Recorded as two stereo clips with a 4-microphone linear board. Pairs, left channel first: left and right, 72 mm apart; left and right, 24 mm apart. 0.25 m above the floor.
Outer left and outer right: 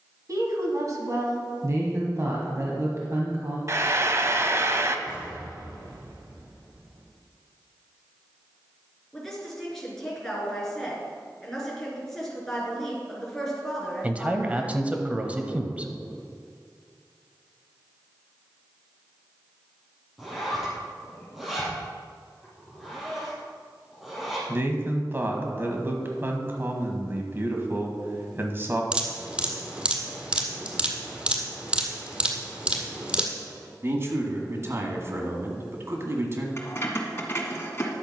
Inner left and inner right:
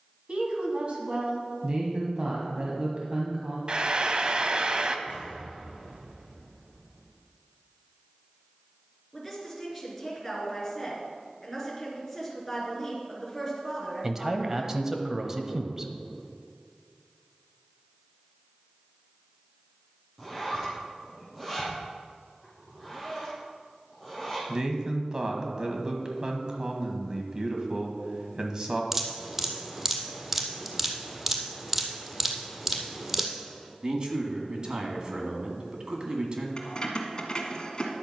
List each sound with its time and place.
0.3 s a woman speaking: 50° right (ahead or behind), 2 m; by 1.5 s 45° right (ahead or behind), 2.5 m
1.6 s a man speaking: 45° right (ahead or behind), 1.6 m
3.7 s frying: 40° right (ahead or behind), 0.7 m
5.1 s an explosion: 65° right (ahead or behind), 4 m
9.1 s a woman speaking: 5° left (ahead or behind), 3.5 m
14.0 s a man speaking: 20° right (ahead or behind), 0.9 m
20.2 s a zipper: 5° right (ahead or behind), 4.5 m
24.5 s a man speaking: 30° right (ahead or behind), 1.5 m
28.9 s dripping: 15° right (ahead or behind), 1.5 m
33.8 s a man speaking: 35° right (ahead or behind), 1.9 m
36.6 s keys jangling: 35° left (ahead or behind), 1.6 m